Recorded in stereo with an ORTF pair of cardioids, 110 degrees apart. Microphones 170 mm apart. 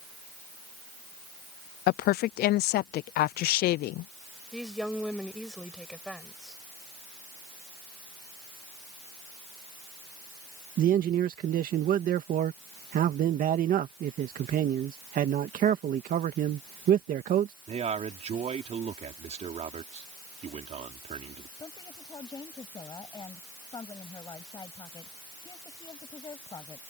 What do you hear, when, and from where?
1.9 s a woman speaking: 70° left
4.5 s a woman speaking: straight ahead
10.8 s a man speaking: 55° right
17.7 s a man speaking: 40° right
21.6 s a woman speaking: 25° left